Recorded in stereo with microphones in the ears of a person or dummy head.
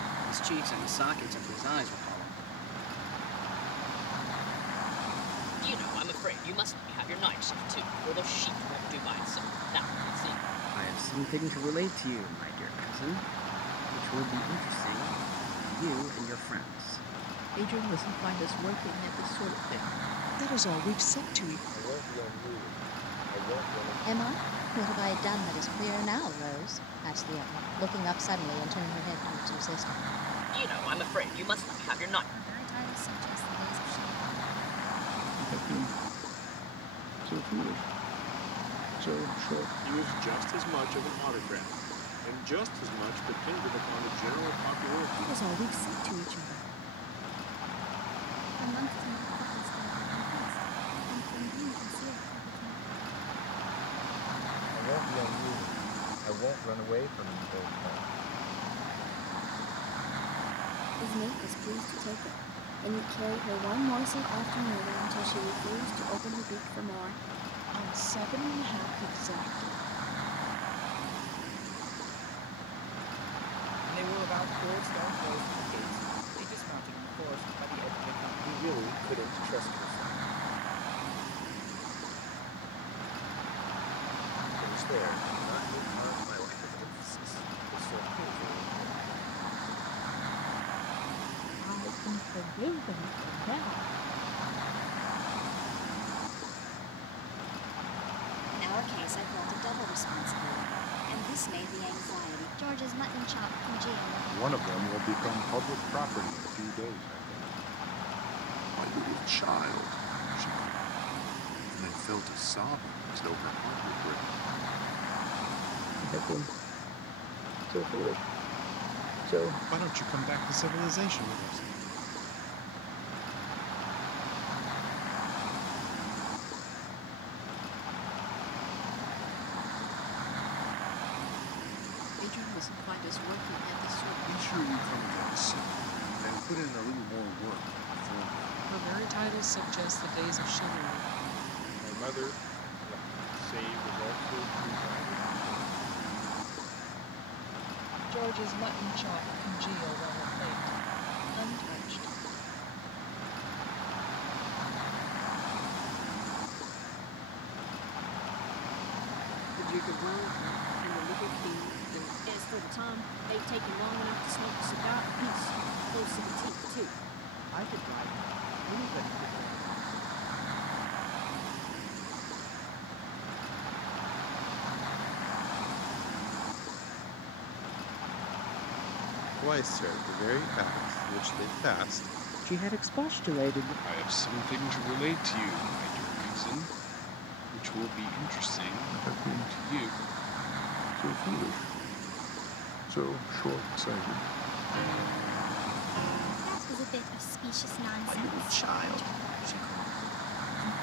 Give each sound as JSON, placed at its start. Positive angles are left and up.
{"t": 0.3, "sound": "a man speaking", "side_deg": -80}
{"t": 5.6, "sound": "a man speaking", "side_deg": 40}
{"t": 10.8, "sound": "a man speaking", "side_deg": -15}
{"t": 17.6, "sound": "a woman speaking", "side_deg": 50}
{"t": 20.4, "sound": "a woman speaking", "side_deg": 30}
{"t": 21.7, "sound": "a man speaking", "side_deg": 40}
{"t": 24.1, "sound": "a woman speaking", "side_deg": 20}
{"t": 30.5, "sound": "a man speaking", "side_deg": 5}
{"t": 32.3, "sound": "a woman speaking", "side_deg": -65}
{"t": 35.4, "sound": "a man speaking", "side_deg": -40}
{"t": 39.8, "sound": "a man speaking", "side_deg": -80}
{"t": 45.2, "sound": "a woman speaking", "side_deg": -40}
{"t": 48.6, "sound": "a woman speaking", "side_deg": -75}
{"t": 54.7, "sound": "a man speaking", "side_deg": 55}
{"t": 61.0, "sound": "a woman speaking", "side_deg": -20}
{"t": 67.7, "sound": "a woman speaking", "side_deg": -40}
{"t": 73.9, "sound": "a man speaking", "side_deg": -50}
{"t": 78.4, "sound": "a man speaking", "side_deg": -45}
{"t": 84.6, "sound": "a man speaking", "side_deg": 75}
{"t": 91.6, "sound": "a woman speaking", "side_deg": 35}
{"t": 98.5, "sound": "a woman speaking", "side_deg": 40}
{"t": 102.6, "sound": "a woman speaking", "side_deg": -65}
{"t": 104.3, "sound": "a man speaking", "side_deg": 5}
{"t": 108.8, "sound": "a man speaking", "side_deg": -65}
{"t": 116.0, "sound": "a man speaking", "side_deg": -20}
{"t": 119.7, "sound": "a man speaking", "side_deg": -70}
{"t": 132.2, "sound": "a woman speaking", "side_deg": 85}
{"t": 134.2, "sound": "a man speaking", "side_deg": 65}
{"t": 138.7, "sound": "a woman speaking", "side_deg": -85}
{"t": 141.8, "sound": "a man speaking", "side_deg": -5}
{"t": 148.1, "sound": "a woman speaking", "side_deg": 35}
{"t": 159.6, "sound": "a woman speaking", "side_deg": 70}
{"t": 162.3, "sound": "a woman speaking", "side_deg": -75}
{"t": 167.5, "sound": "a man speaking", "side_deg": -70}
{"t": 179.4, "sound": "a man speaking", "side_deg": 65}
{"t": 182.4, "sound": "a woman speaking", "side_deg": 15}
{"t": 183.8, "sound": "a man speaking", "side_deg": 0}
{"t": 188.9, "sound": "a man speaking", "side_deg": 20}
{"t": 194.7, "sound": "a piano", "side_deg": -80}
{"t": 196.4, "sound": "a woman speaking", "side_deg": 80}
{"t": 198.1, "sound": "a man speaking", "side_deg": -85}